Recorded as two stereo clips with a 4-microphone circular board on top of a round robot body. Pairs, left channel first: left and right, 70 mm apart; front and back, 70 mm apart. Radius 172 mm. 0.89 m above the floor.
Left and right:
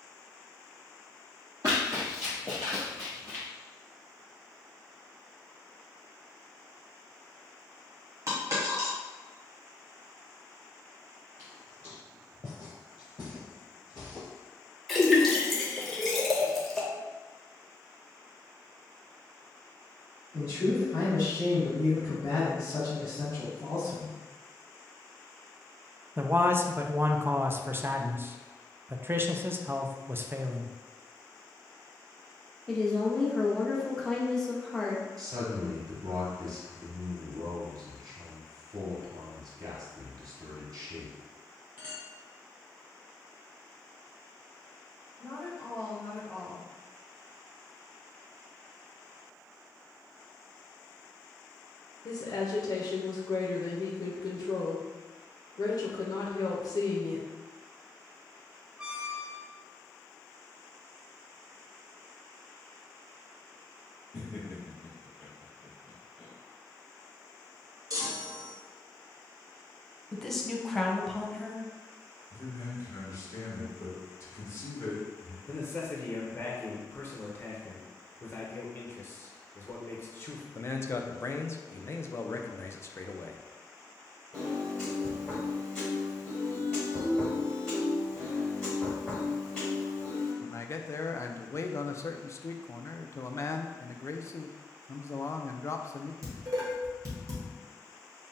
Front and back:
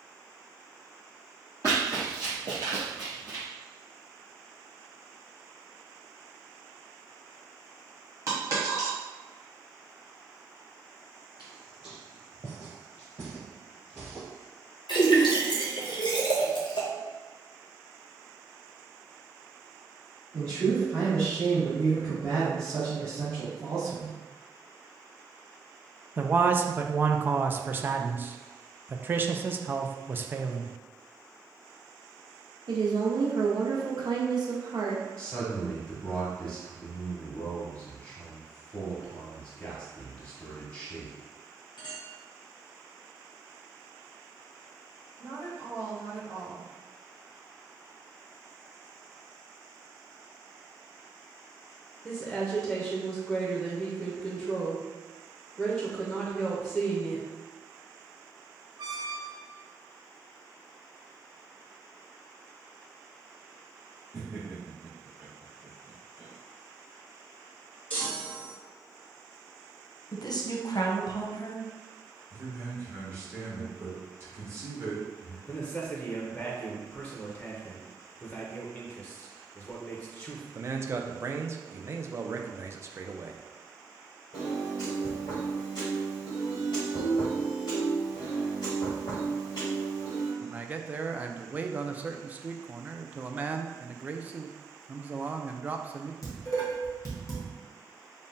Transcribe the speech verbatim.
In truth, I am ashamed of even combating such an essential falsehood. There was but one cause for sadness. Patricius's health was failing. It is only her wonderful kindness of heart. Suddenly the broad disk of the moon rose and shone full upon its ghastly, distorted shape. Not at all, not at all. His agitation was greater than he could control. Rachel could not help seeing it. With this new crown upon her? Every man can understand it, but to conceive it... The necessity of backing personal attachment with ideal interests is what makes truth. The man's got the brains, he may as well recognize it straight away. When I get there, I'm to wait on a certain street corner till a man in a gray suit comes along and drops a...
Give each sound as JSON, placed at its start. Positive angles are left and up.
{"t": 1.6, "sound": "running footsteps", "azimuth_deg": -125, "distance_m": 1.0}
{"t": 8.3, "sound": "a dropped coin", "azimuth_deg": -135, "distance_m": 1.2}
{"t": 11.4, "sound": "footsteps", "azimuth_deg": -30, "distance_m": 1.1}
{"t": 14.9, "sound": "a splash", "azimuth_deg": 5, "distance_m": 0.6}
{"t": 20.3, "sound": "a man speaking", "azimuth_deg": 140, "distance_m": 1.6}
{"t": 26.2, "sound": "a man speaking", "azimuth_deg": -130, "distance_m": 0.5}
{"t": 32.7, "sound": "a woman speaking", "azimuth_deg": 175, "distance_m": 0.8}
{"t": 35.2, "sound": "a man speaking", "azimuth_deg": -75, "distance_m": 1.8}
{"t": 41.8, "sound": "a clink", "azimuth_deg": -20, "distance_m": 0.8}
{"t": 45.2, "sound": "a woman speaking", "azimuth_deg": 160, "distance_m": 1.7}
{"t": 52.0, "sound": "a woman speaking", "azimuth_deg": 90, "distance_m": 0.7}
{"t": 58.8, "sound": "a squeak", "azimuth_deg": -165, "distance_m": 0.5}
{"t": 64.1, "sound": "laughter", "azimuth_deg": 120, "distance_m": 1.9}
{"t": 67.9, "sound": "a chime", "azimuth_deg": -70, "distance_m": 1.2}
{"t": 70.1, "sound": "a woman speaking", "azimuth_deg": 5, "distance_m": 0.8}
{"t": 72.3, "sound": "a man speaking", "azimuth_deg": 130, "distance_m": 1.6}
{"t": 75.5, "sound": "a man speaking", "azimuth_deg": 60, "distance_m": 0.8}
{"t": 80.5, "sound": "a man speaking", "azimuth_deg": 135, "distance_m": 0.6}
{"t": 84.3, "sound": "a piano", "azimuth_deg": 5, "distance_m": 0.8}
{"t": 90.4, "sound": "a man speaking", "azimuth_deg": 120, "distance_m": 0.5}
{"t": 96.2, "sound": "dishes clattering", "azimuth_deg": -45, "distance_m": 1.0}